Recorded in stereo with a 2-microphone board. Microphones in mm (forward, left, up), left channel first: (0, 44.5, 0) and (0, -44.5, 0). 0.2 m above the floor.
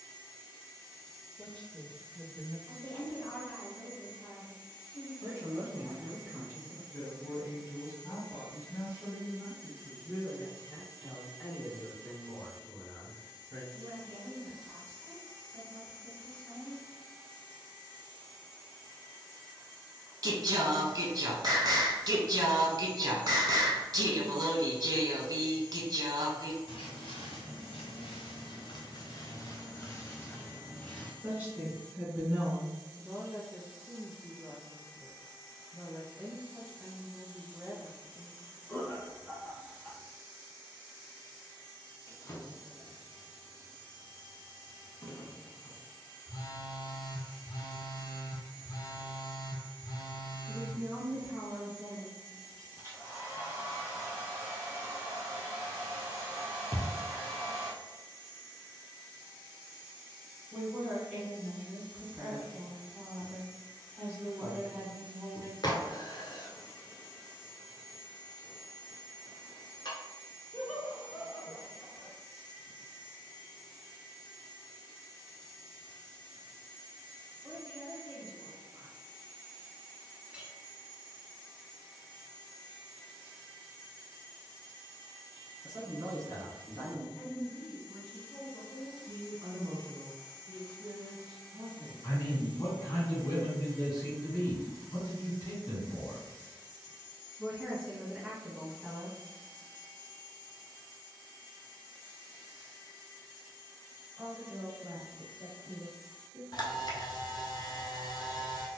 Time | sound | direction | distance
1.4 | a woman speaking | 10° left (ahead or behind) | 1.4 m
2.7 | a woman speaking | 30° left (ahead or behind) | 1.5 m
5.2 | a woman speaking | 35° right (ahead or behind) | 1.5 m
6.9 | a man speaking | 35° left (ahead or behind) | 2.0 m
10.0 | a man speaking | 30° left (ahead or behind) | 1.6 m
13.7 | a woman speaking | 35° right (ahead or behind) | 1.8 m
20.2 | singing | 45° right (ahead or behind) | 0.7 m
26.7 | footsteps | 75° left (ahead or behind) | 1.5 m
31.2 | a woman speaking | 20° right (ahead or behind) | 1.5 m
33.0 | a woman speaking | 10° right (ahead or behind) | 1.0 m
38.7 | laughter | 10° left (ahead or behind) | 1.4 m
42.1 | a drawer | 35° left (ahead or behind) | 1.1 m
46.3 | a phone buzzing | 45° left (ahead or behind) | 0.9 m
50.5 | a woman speaking | 5° left (ahead or behind) | 1.5 m
52.8 | a hair dryer | 30° left (ahead or behind) | 1.8 m
56.7 | a thud | 45° right (ahead or behind) | 0.8 m
60.5 | a woman speaking | 15° right (ahead or behind) | 1.4 m
65.6 | a crack | 55° left (ahead or behind) | 1.0 m
70.5 | laughter | 5° right (ahead or behind) | 1.9 m
77.4 | a woman speaking | 15° right (ahead or behind) | 1.3 m
80.3 | a clink | 10° right (ahead or behind) | 0.8 m
85.6 | a man speaking | 45° right (ahead or behind) | 1.4 m
87.2 | a woman speaking | 5° left (ahead or behind) | 1.4 m
89.1 | a woman speaking | 45° right (ahead or behind) | 2.0 m
92.0 | a man speaking | 40° left (ahead or behind) | 1.9 m
97.4 | a woman speaking | 5° right (ahead or behind) | 1.3 m
104.2 | a woman speaking | 25° right (ahead or behind) | 1.8 m
106.5 | a camera shutter | 50° left (ahead or behind) | 0.9 m